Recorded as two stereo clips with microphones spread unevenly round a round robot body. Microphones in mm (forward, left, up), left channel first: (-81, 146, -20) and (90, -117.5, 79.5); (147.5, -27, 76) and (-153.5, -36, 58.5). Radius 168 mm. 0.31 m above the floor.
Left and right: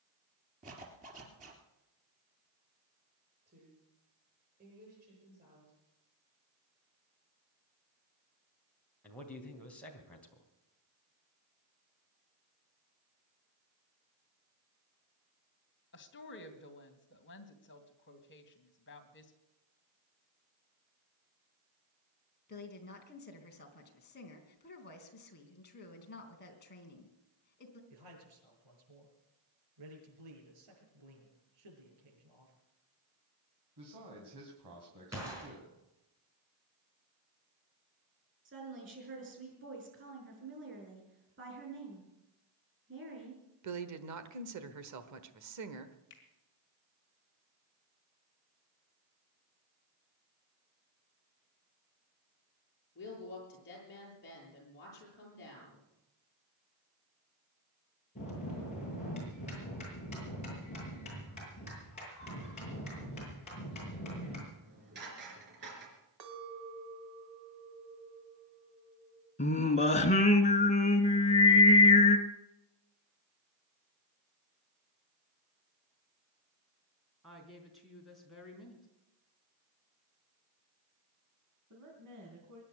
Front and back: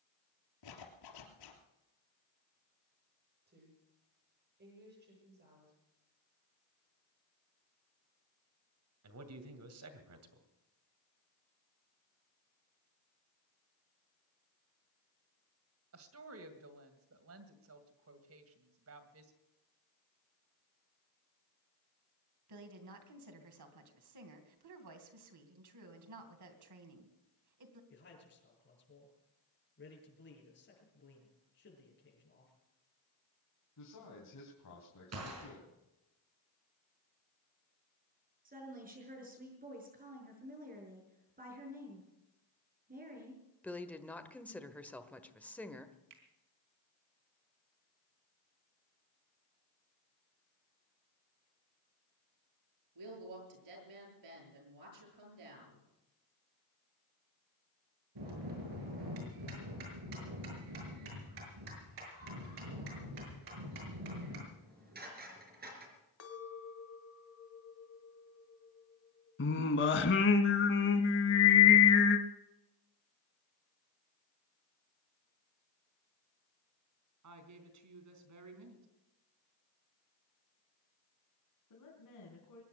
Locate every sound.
0.6 s a zipper: 10° left, 3.5 m
3.5 s a woman speaking: 125° right, 9.5 m
9.0 s a man speaking: 165° right, 2.5 m
15.9 s a woman speaking: 150° left, 2 m
22.5 s a woman speaking: 170° left, 2.5 m
27.9 s a man speaking: 55° right, 8 m
33.8 s a man speaking: 25° right, 3.5 m
35.1 s a gunshot: 145° right, 4.5 m
38.5 s a woman speaking: 115° right, 6.5 m
43.6 s a woman speaking: 85° right, 1.4 m
46.1 s a finger snap: 165° left, 3.5 m
53.0 s a woman speaking: straight behind, 7.5 m
58.1 s a bell: 170° right, 6.5 m
64.5 s dishes clattering: 120° right, 4 m
66.2 s a clink: 35° right, 1.9 m
69.4 s singing: 55° left, 1.3 m
77.2 s a woman speaking: 155° right, 3.5 m
81.7 s a woman speaking: 15° right, 4.5 m